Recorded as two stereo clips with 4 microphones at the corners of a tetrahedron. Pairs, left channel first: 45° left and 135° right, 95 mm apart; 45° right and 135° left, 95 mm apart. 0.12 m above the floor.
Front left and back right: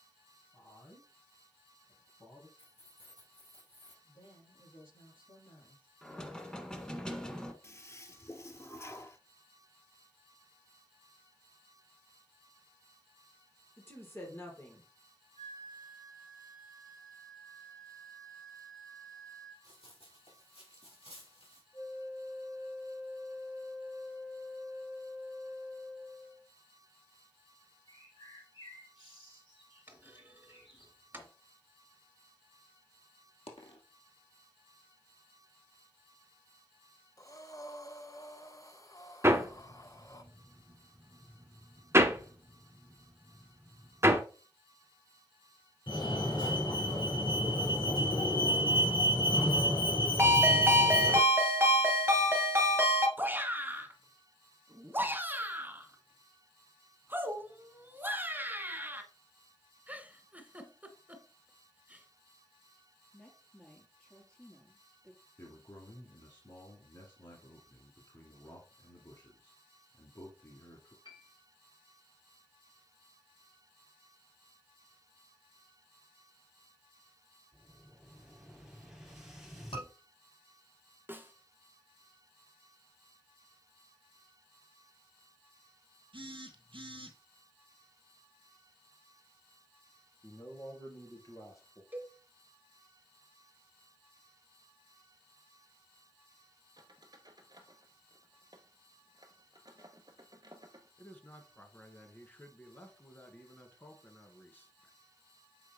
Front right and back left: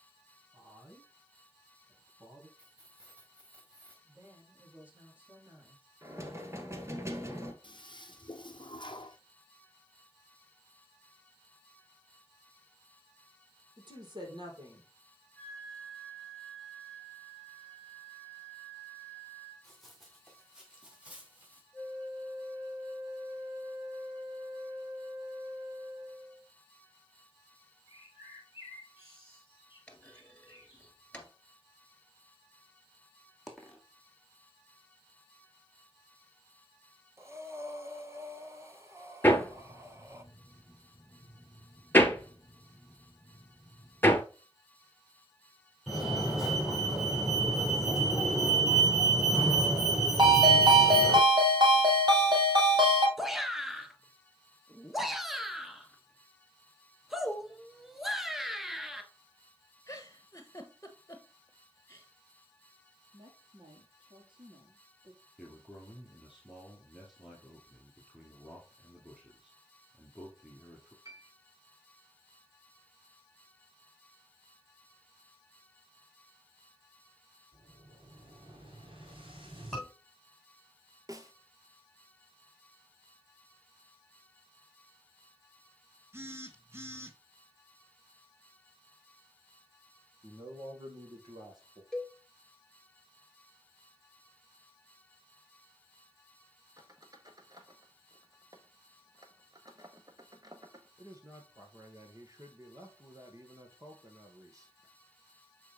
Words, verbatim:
Five. Father. Then it goes down to a nine. The two said nothing. They were growing in a small nest-like opening between the rock and the bushes, and both the earth were... He no longer needed to ask for. It is not proper that he should be left without even a token of respect.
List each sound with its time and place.
0.5 s a man speaking: 85° left, 4.5 m
2.6 s keys jangling: 55° left, 6 m
4.0 s a woman speaking: 60° left, 4 m
6.0 s knocking: 120° left, 1.1 m
7.6 s a toilet flushing: 15° right, 0.6 m
13.8 s a woman speaking: 105° left, 3.5 m
15.4 s a flute: 35° left, 4.5 m
19.6 s running footsteps: 45° left, 4 m; by 21.6 s 65° left, 3.5 m
21.7 s a flute: 70° left, 2.5 m
27.9 s a bird: 70° left, 6 m
29.9 s a clunk: 105° right, 1.8 m
33.5 s a dropped coin: 45° left, 2.0 m
37.2 s breathing: 85° left, 0.7 m
39.2 s hammering: 95° right, 1.0 m
45.9 s a fire alarm: 50° left, 5 m
50.2 s a ringtone: 160° left, 2 m
53.2 s a shout: 145° right, 1.1 m
59.9 s a giggle: 70° right, 1.1 m
63.1 s a woman speaking: 120° left, 3.5 m
65.4 s a man speaking: 50° left, 2 m
71.0 s a piano: 80° left, 4.5 m
77.5 s an explosion: 140° left, 2.5 m
79.7 s a scream: 35° left, 5.5 m
81.1 s a snare drum: 165° left, 0.9 m
86.1 s a phone buzzing: 160° right, 1.0 m
90.2 s a man speaking: 95° left, 3.5 m
91.9 s a cowbell: 110° right, 1.2 m
96.8 s a squeak: straight behind, 0.9 m
101.0 s a man speaking: 105° left, 1.6 m